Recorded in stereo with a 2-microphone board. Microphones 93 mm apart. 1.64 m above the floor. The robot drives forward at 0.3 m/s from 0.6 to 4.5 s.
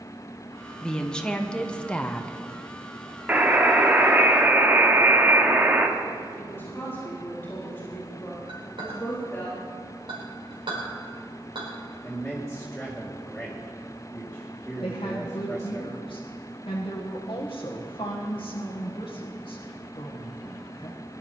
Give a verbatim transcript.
The Enchanted Stag. In Wisconsin, you were told to read the book The Boat Bell. And men strapping granny, which here they had wooden hairs, and there were also fine-smelling bristles.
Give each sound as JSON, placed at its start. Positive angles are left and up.
{"t": 0.8, "sound": "a woman speaking", "side_deg": 10, "distance_m": 1.4}
{"t": 3.3, "sound": "a buzzer", "side_deg": -15, "distance_m": 1.6}
{"t": 6.4, "sound": "a woman speaking", "side_deg": 25, "distance_m": 4.0}
{"t": 8.5, "sound": "a clink", "side_deg": -70, "distance_m": 5.0}
{"t": 12.0, "sound": "a man speaking", "side_deg": 5, "distance_m": 2.0}
{"t": 14.8, "sound": "a woman speaking", "side_deg": 65, "distance_m": 1.5}